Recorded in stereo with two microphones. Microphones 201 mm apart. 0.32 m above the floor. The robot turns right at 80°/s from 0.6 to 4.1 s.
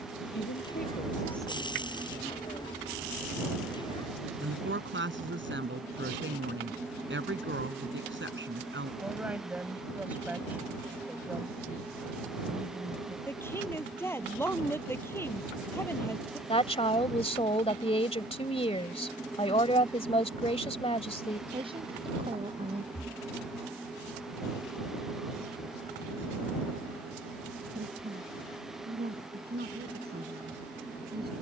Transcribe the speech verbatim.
Before classes assembled Thursday morning, every girl, with the exception of Ellen. All right then, from Spanish, exam three, reading two. The king is dead! Long live the king! Heaven has... That child was sold at the age of two years, by order of His Most Gracious Majesty. Patient Colton.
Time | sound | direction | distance
0.3 | a woman speaking | 115° left | ?
4.4 | a woman speaking | 70° right (ahead or behind) | ?
9.0 | a woman speaking | 10° right (ahead or behind) | ?
13.3 | a woman speaking | 10° left (ahead or behind) | ?
16.5 | a woman speaking | 30° left (ahead or behind) | ?
21.5 | a woman speaking | 25° right (ahead or behind) | ?
22.9 | breathing | 80° left | ?
27.8 | a woman speaking | 55° right (ahead or behind) | ?
29.3 | a woman speaking | 55° right (ahead or behind) | ?